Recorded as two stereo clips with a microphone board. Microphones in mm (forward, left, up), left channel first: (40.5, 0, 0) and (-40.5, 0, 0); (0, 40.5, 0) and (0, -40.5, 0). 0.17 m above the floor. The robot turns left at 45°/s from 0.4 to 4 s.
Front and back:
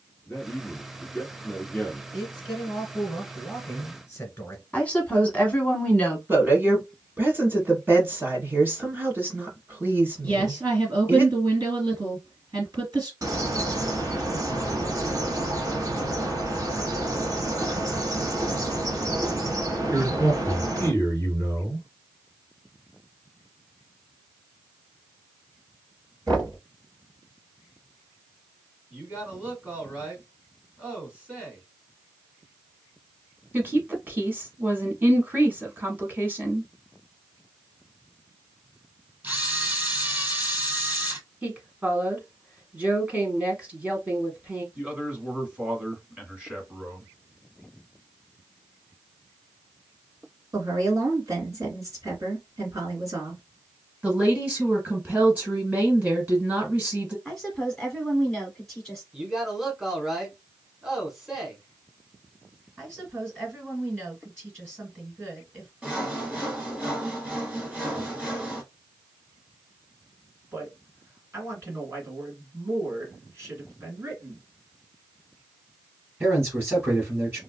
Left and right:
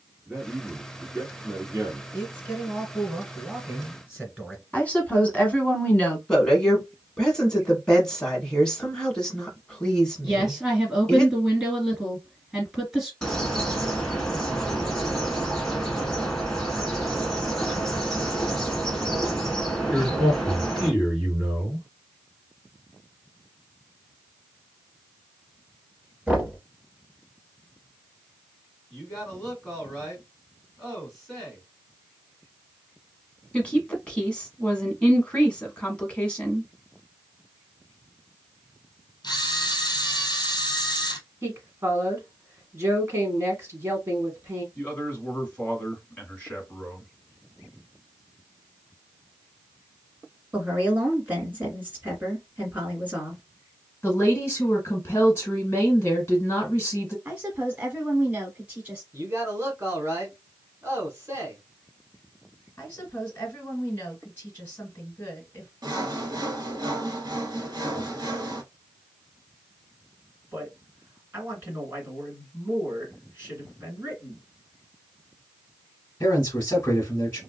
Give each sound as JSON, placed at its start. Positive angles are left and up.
{"t": 0.3, "sound": "a man speaking", "azimuth_deg": 5, "distance_m": 1.5}
{"t": 2.1, "sound": "a man speaking", "azimuth_deg": 65, "distance_m": 1.3}
{"t": 4.7, "sound": "a woman speaking", "azimuth_deg": 45, "distance_m": 1.1}
{"t": 6.3, "sound": "a woman speaking", "azimuth_deg": 160, "distance_m": 1.1}
{"t": 10.2, "sound": "a woman speaking", "azimuth_deg": -170, "distance_m": 2.0}
{"t": 13.2, "sound": "a bird", "azimuth_deg": 170, "distance_m": 1.0}
{"t": 19.9, "sound": "a man speaking", "azimuth_deg": 180, "distance_m": 2.0}
{"t": 26.3, "sound": "knocking", "azimuth_deg": -155, "distance_m": 1.7}
{"t": 28.9, "sound": "a man speaking", "azimuth_deg": 150, "distance_m": 1.6}
{"t": 33.5, "sound": "a woman speaking", "azimuth_deg": 150, "distance_m": 1.1}
{"t": 39.2, "sound": "a camera shutter", "azimuth_deg": 115, "distance_m": 1.4}
{"t": 41.4, "sound": "a woman speaking", "azimuth_deg": -120, "distance_m": 1.2}
{"t": 44.8, "sound": "a man speaking", "azimuth_deg": 135, "distance_m": 1.6}
{"t": 50.5, "sound": "a woman speaking", "azimuth_deg": -155, "distance_m": 1.8}
{"t": 54.0, "sound": "a woman speaking", "azimuth_deg": 130, "distance_m": 1.9}
{"t": 57.2, "sound": "a woman speaking", "azimuth_deg": -70, "distance_m": 1.1}
{"t": 59.1, "sound": "a man speaking", "azimuth_deg": -95, "distance_m": 1.2}
{"t": 62.8, "sound": "a woman speaking", "azimuth_deg": 140, "distance_m": 1.8}
{"t": 65.8, "sound": "sawing", "azimuth_deg": -110, "distance_m": 1.4}
{"t": 70.5, "sound": "a man speaking", "azimuth_deg": -135, "distance_m": 1.9}
{"t": 76.2, "sound": "a man speaking", "azimuth_deg": 130, "distance_m": 1.3}